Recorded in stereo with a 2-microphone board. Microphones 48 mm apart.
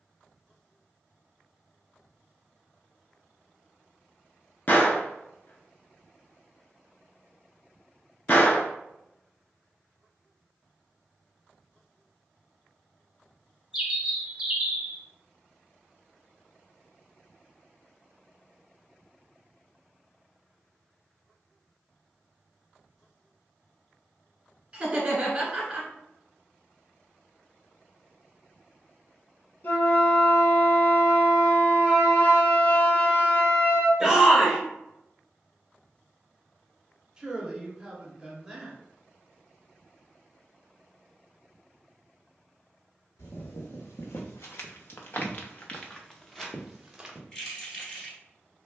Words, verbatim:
Die! Surely you haven't done that.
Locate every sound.
4.7 s a gunshot: 40° left (ahead or behind), 0.5 m
13.7 s a bird: 15° right (ahead or behind), 1.1 m
24.7 s laughter: 20° right (ahead or behind), 1.7 m
29.6 s a flute: 45° left (ahead or behind), 1.2 m
34.0 s a shout: 5° right (ahead or behind), 1.6 m
37.2 s a man speaking: 15° right (ahead or behind), 1.0 m
43.2 s footsteps: 85° left, 1.5 m; by 47.2 s 10° right (ahead or behind), 1.2 m
47.3 s keys jangling: 15° left (ahead or behind), 1.4 m